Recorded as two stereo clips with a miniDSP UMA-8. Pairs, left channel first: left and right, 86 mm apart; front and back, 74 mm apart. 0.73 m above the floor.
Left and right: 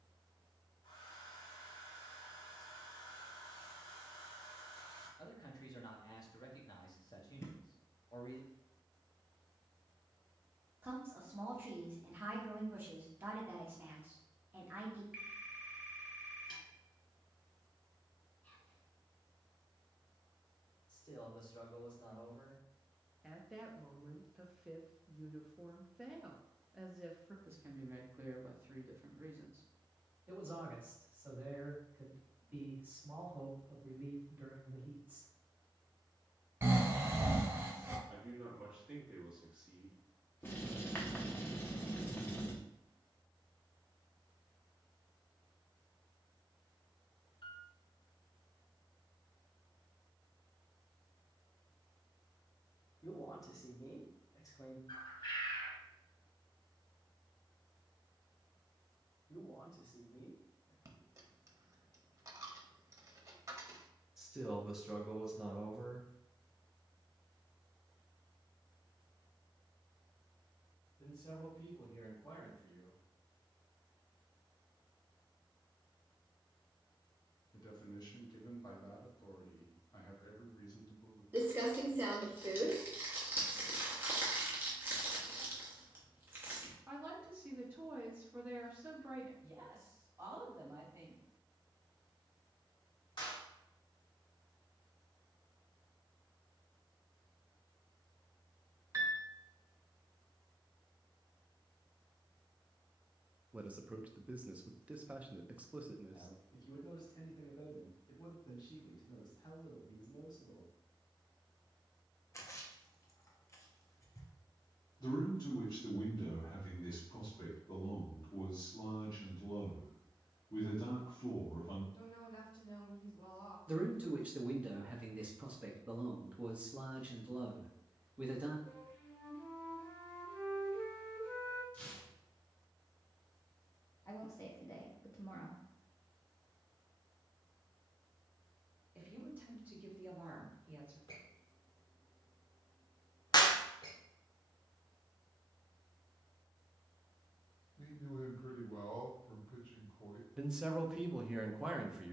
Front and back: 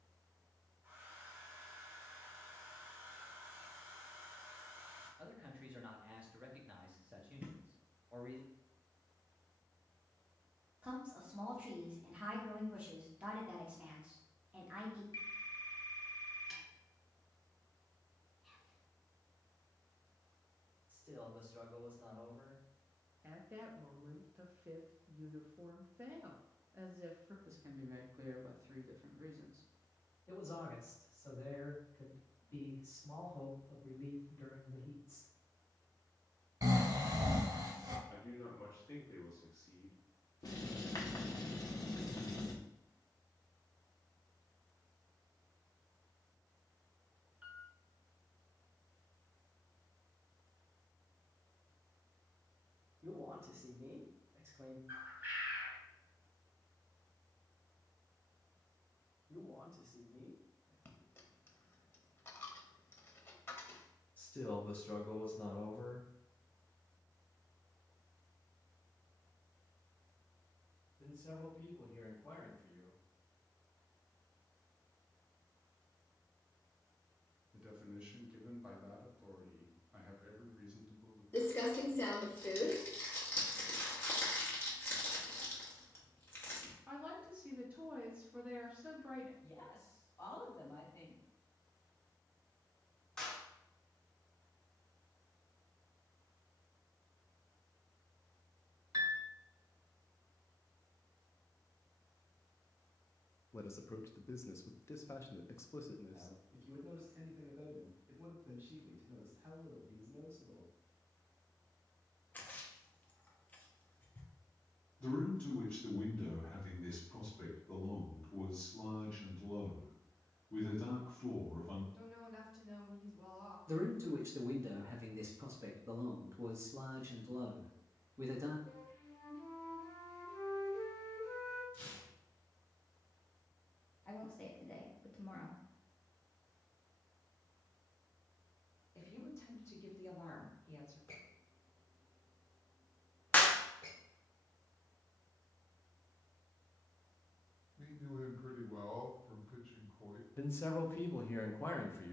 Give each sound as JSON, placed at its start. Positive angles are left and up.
{"t": 0.8, "sound": "a hair dryer", "azimuth_deg": 120, "distance_m": 1.1}
{"t": 5.2, "sound": "a man speaking", "azimuth_deg": 115, "distance_m": 0.9}
{"t": 7.4, "sound": "a thud", "azimuth_deg": 120, "distance_m": 0.9}
{"t": 10.8, "sound": "a woman speaking", "azimuth_deg": -130, "distance_m": 1.2}
{"t": 15.1, "sound": "a phone ringing", "azimuth_deg": -10, "distance_m": 1.1}
{"t": 16.5, "sound": "a snare drum", "azimuth_deg": 90, "distance_m": 1.4}
{"t": 18.4, "sound": "whispering", "azimuth_deg": 95, "distance_m": 0.6}
{"t": 20.9, "sound": "a man speaking", "azimuth_deg": 115, "distance_m": 1.5}
{"t": 23.2, "sound": "a woman speaking", "azimuth_deg": -170, "distance_m": 0.5}
{"t": 27.4, "sound": "a man speaking", "azimuth_deg": -145, "distance_m": 0.9}
{"t": 30.3, "sound": "a man speaking", "azimuth_deg": -30, "distance_m": 1.6}
{"t": 36.6, "sound": "snoring", "azimuth_deg": -155, "distance_m": 1.4}
{"t": 38.1, "sound": "a man speaking", "azimuth_deg": -20, "distance_m": 1.0}
{"t": 40.4, "sound": "writing", "azimuth_deg": 30, "distance_m": 0.8}
{"t": 47.4, "sound": "a piano", "azimuth_deg": 110, "distance_m": 0.7}
{"t": 53.0, "sound": "a man speaking", "azimuth_deg": 130, "distance_m": 1.3}
{"t": 54.9, "sound": "a bird", "azimuth_deg": 115, "distance_m": 2.5}
{"t": 59.3, "sound": "a man speaking", "azimuth_deg": 60, "distance_m": 1.6}
{"t": 60.9, "sound": "a dropped coin", "azimuth_deg": -50, "distance_m": 0.7}
{"t": 64.2, "sound": "a man speaking", "azimuth_deg": -15, "distance_m": 0.6}
{"t": 71.0, "sound": "a man speaking", "azimuth_deg": 45, "distance_m": 1.6}
{"t": 77.5, "sound": "a man speaking", "azimuth_deg": 110, "distance_m": 1.1}
{"t": 81.3, "sound": "crumpling", "azimuth_deg": -40, "distance_m": 1.1}
{"t": 86.9, "sound": "a woman speaking", "azimuth_deg": -135, "distance_m": 1.0}
{"t": 89.4, "sound": "a woman speaking", "azimuth_deg": -40, "distance_m": 1.5}
{"t": 93.2, "sound": "a clap", "azimuth_deg": 80, "distance_m": 2.0}
{"t": 98.9, "sound": "a piano", "azimuth_deg": -145, "distance_m": 1.2}
{"t": 103.5, "sound": "a man speaking", "azimuth_deg": -25, "distance_m": 0.5}
{"t": 106.1, "sound": "a man speaking", "azimuth_deg": 130, "distance_m": 1.7}
{"t": 112.3, "sound": "a splash", "azimuth_deg": 55, "distance_m": 0.6}
{"t": 115.0, "sound": "a man speaking", "azimuth_deg": 65, "distance_m": 1.7}
{"t": 121.9, "sound": "a woman speaking", "azimuth_deg": 95, "distance_m": 1.2}
{"t": 123.7, "sound": "a man speaking", "azimuth_deg": -155, "distance_m": 0.9}
{"t": 128.7, "sound": "a flute", "azimuth_deg": 25, "distance_m": 1.4}
{"t": 131.7, "sound": "tearing paper", "azimuth_deg": 35, "distance_m": 1.0}
{"t": 134.1, "sound": "a woman speaking", "azimuth_deg": 65, "distance_m": 0.6}
{"t": 138.9, "sound": "a woman speaking", "azimuth_deg": -25, "distance_m": 1.4}
{"t": 141.1, "sound": "a squeak", "azimuth_deg": 55, "distance_m": 2.0}
{"t": 143.3, "sound": "a clap", "azimuth_deg": 65, "distance_m": 0.5}
{"t": 147.8, "sound": "a man speaking", "azimuth_deg": 90, "distance_m": 1.4}
{"t": 150.4, "sound": "a man speaking", "azimuth_deg": -15, "distance_m": 0.6}